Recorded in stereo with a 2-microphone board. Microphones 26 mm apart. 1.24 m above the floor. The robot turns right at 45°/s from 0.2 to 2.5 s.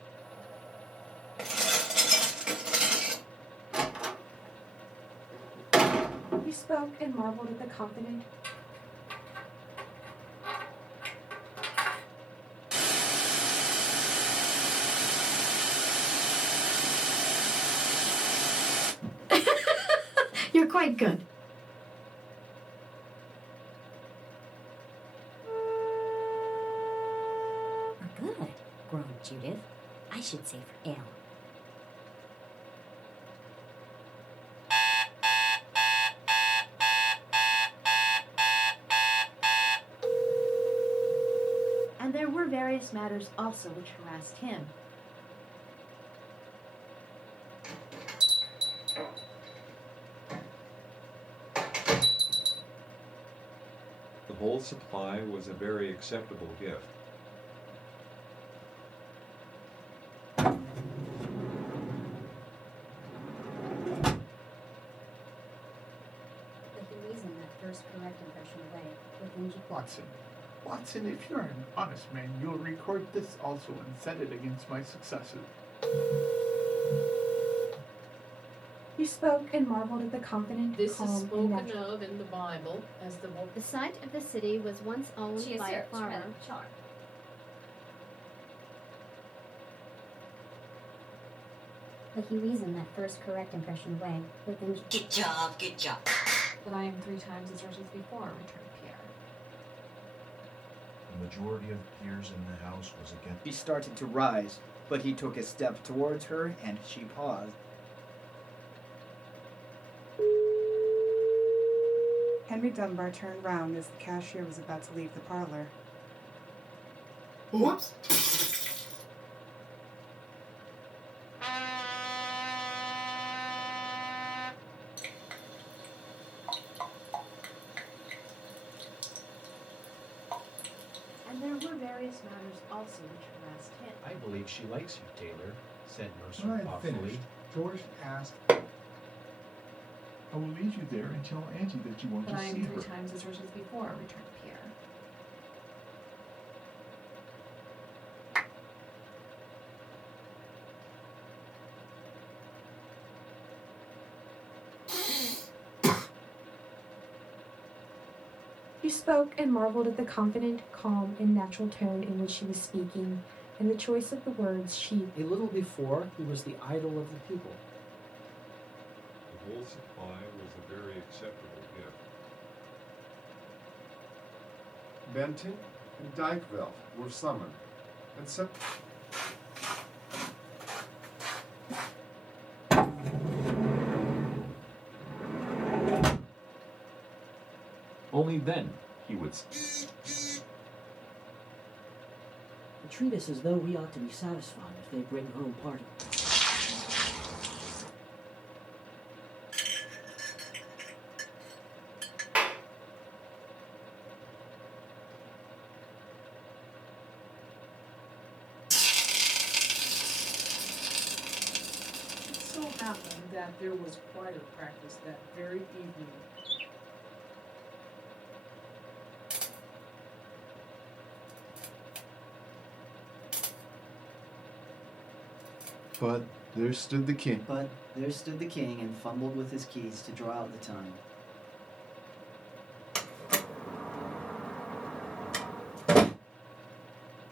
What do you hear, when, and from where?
1.4 s dishes clattering: 165° left, 1.1 m; by 3.2 s 145° right, 1.1 m
3.7 s a door slam: 25° right (ahead or behind), 0.8 m
6.5 s a woman speaking: 65° left (ahead or behind), 0.8 m
8.4 s scissors: 65° left (ahead or behind), 0.8 m
12.7 s a hiss: 25° right (ahead or behind), 1.4 m
19.0 s a giggle: 15° left (ahead or behind), 0.9 m
25.4 s a flute: 5° left (ahead or behind), 1.6 m
28.0 s a woman speaking: 15° right (ahead or behind), 0.5 m
34.7 s an alarm clock: 25° right (ahead or behind), 0.9 m
40.0 s a phone ringing: 10° left (ahead or behind), 1.0 m
42.0 s a woman speaking: 60° left (ahead or behind), 0.8 m
47.6 s a bell: 30° right (ahead or behind), 1.0 m
54.3 s a man speaking: 25° left (ahead or behind), 0.6 m
60.4 s a sliding door: 15° right (ahead or behind), 0.8 m
66.7 s a woman speaking: 10° right (ahead or behind), 1.3 m
69.7 s a man speaking: 10° right (ahead or behind), 1.1 m
75.8 s a phone ringing: 60° left (ahead or behind), 0.9 m
79.0 s a woman speaking: 60° left (ahead or behind), 0.7 m
80.7 s a woman speaking: 20° left (ahead or behind), 1.4 m
83.5 s a woman speaking: 50° left (ahead or behind), 0.6 m
85.4 s a woman speaking: 55° left (ahead or behind), 0.7 m
92.1 s a woman speaking: 80° left, 0.9 m
94.9 s singing: 15° left (ahead or behind), 0.7 m
96.6 s a woman speaking: 30° right (ahead or behind), 1.4 m
101.1 s a man speaking: 40° right (ahead or behind), 0.8 m
103.5 s a man speaking: 35° left (ahead or behind), 0.5 m
110.2 s an alarm: 45° right (ahead or behind), 0.7 m
112.5 s a woman speaking: 15° right (ahead or behind), 0.8 m
117.5 s breaking glass: 15° left (ahead or behind), 1.4 m
121.4 s a trumpet: 45° left (ahead or behind), 0.7 m
125.0 s dripping: 65° right (ahead or behind), 0.7 m
131.2 s a woman speaking: 30° right (ahead or behind), 0.7 m
134.0 s a man speaking: 35° left (ahead or behind), 1.1 m
136.4 s a man speaking: 30° right (ahead or behind), 1.6 m
138.5 s hammering: 75° right (ahead or behind), 0.6 m
140.3 s a man speaking: 55° right (ahead or behind), 0.9 m
142.2 s a woman speaking: 20° left (ahead or behind), 1.6 m
148.3 s a clap: 30° right (ahead or behind), 1.3 m
154.9 s breathing: 45° left (ahead or behind), 1.4 m
158.8 s a woman speaking: 50° right (ahead or behind), 0.8 m
165.2 s a man speaking: 75° left (ahead or behind), 0.7 m
169.3 s a man speaking: 30° left (ahead or behind), 1.7 m
175.1 s a man speaking: 10° left (ahead or behind), 1.1 m
178.5 s footsteps: 30° left (ahead or behind), 1.4 m; by 182.0 s 20° right (ahead or behind), 1.9 m
182.7 s a sliding door: 20° right (ahead or behind), 0.9 m
188.1 s a man speaking: 45° right (ahead or behind), 1.1 m
189.5 s a phone buzzing: 15° right (ahead or behind), 1.3 m
192.8 s a man speaking: 25° left (ahead or behind), 0.8 m
196.0 s a splash: 25° left (ahead or behind), 0.6 m
199.5 s a clink: 25° left (ahead or behind), 1.3 m
202.3 s a clap: 55° right (ahead or behind), 0.6 m
208.7 s frying: centre (ahead or behind), 0.8 m
212.2 s a woman speaking: 20° left (ahead or behind), 1.6 m
216.4 s a bird: 40° left (ahead or behind), 1.0 m
219.3 s a camera shutter: 35° right (ahead or behind), 0.9 m
226.0 s a man speaking: 25° right (ahead or behind), 0.6 m
227.5 s a man speaking: 10° right (ahead or behind), 1.0 m
232.9 s a door slam: 30° left (ahead or behind), 0.7 m